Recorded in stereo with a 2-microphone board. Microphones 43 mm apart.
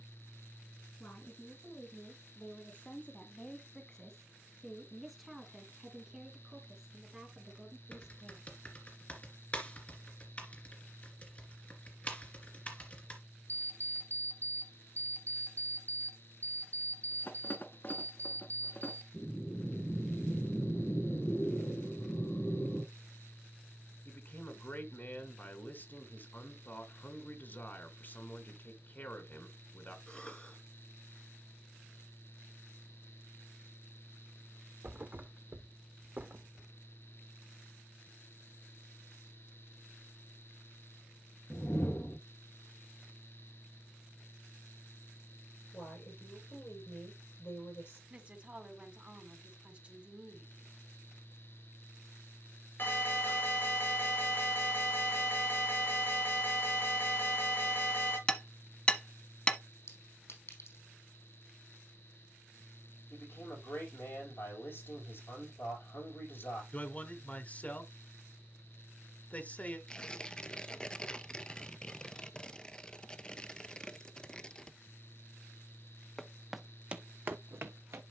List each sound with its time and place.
1.0 s a woman speaking: 50° left (ahead or behind), 2 m; by 8.6 s 25° right (ahead or behind), 4 m
7.9 s typing on a keyboard: 25° left (ahead or behind), 2.5 m
13.5 s an alarm clock: 50° left (ahead or behind), 1.1 m
19.1 s breathing: 45° left (ahead or behind), 1.4 m
24.1 s a man speaking: 45° left (ahead or behind), 2 m
30.1 s a cough: 20° left (ahead or behind), 3 m
34.8 s a thud: 40° right (ahead or behind), 0.7 m
41.5 s a whoosh: 50° left (ahead or behind), 0.7 m
45.7 s a woman speaking: 55° left (ahead or behind), 7 m
48.1 s a woman speaking: 30° right (ahead or behind), 1.8 m
52.8 s an alarm: 50° left (ahead or behind), 5 m
58.3 s hammering: 20° left (ahead or behind), 1.1 m
59.9 s a clink: 75° left (ahead or behind), 4.5 m
63.1 s a man speaking: 45° left (ahead or behind), 8.5 m
66.7 s a man speaking: 35° left (ahead or behind), 1.2 m
69.9 s tearing paper: 20° left (ahead or behind), 0.6 m
76.2 s footsteps: 5° left (ahead or behind), 0.9 m; by 78.0 s 80° right, 1.1 m